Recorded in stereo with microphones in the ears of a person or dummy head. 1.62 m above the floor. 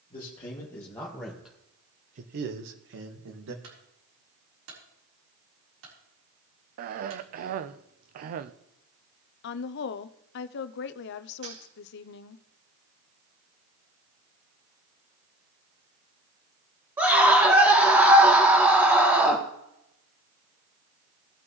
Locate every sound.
0.1 s a man speaking: 30° left (ahead or behind), 2.5 m; by 3.5 s 75° right (ahead or behind), 2.0 m
3.6 s a clunk: 75° right (ahead or behind), 3.5 m
6.8 s a cough: 50° right (ahead or behind), 0.7 m
9.4 s a woman speaking: 70° left (ahead or behind), 0.6 m
11.4 s a dropped coin: 70° right (ahead or behind), 4 m
17.0 s a scream: 20° right (ahead or behind), 1.8 m